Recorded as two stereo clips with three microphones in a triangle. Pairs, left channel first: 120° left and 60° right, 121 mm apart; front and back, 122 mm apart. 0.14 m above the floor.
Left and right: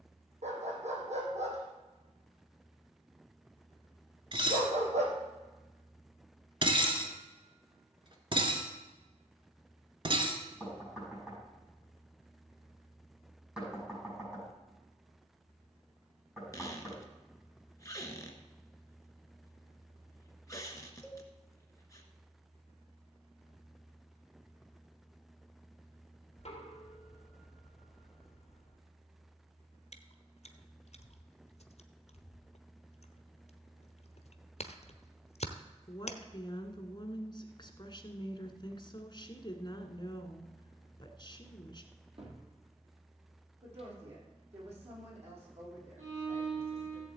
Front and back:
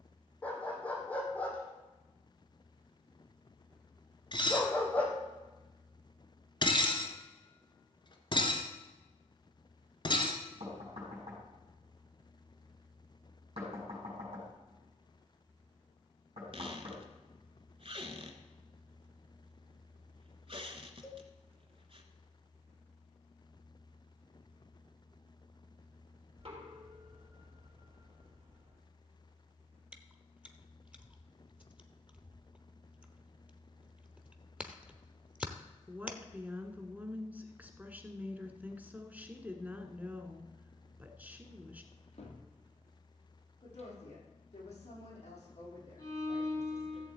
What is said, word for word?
What beyond the woman's expression made her think so, she did not know, but she was... But Dorothea, there was someone else over there, besides Missus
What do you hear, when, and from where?
0.4 s a dog barking: 80° right, 2.5 m
4.3 s dishes clattering: 30° right, 1.3 m
10.6 s knocking: 140° right, 5.5 m
16.5 s a squeak: 175° left, 1.3 m
21.0 s a cowbell: 40° left, 1.4 m
26.4 s knocking: 150° left, 2 m
29.9 s chewing: 100° left, 0.9 m
35.9 s a woman speaking: 110° left, 1.3 m
41.9 s a cupboard door: 25° right, 2.5 m
43.6 s a woman speaking: 30° right, 6 m
46.0 s a violin: 60° right, 4.5 m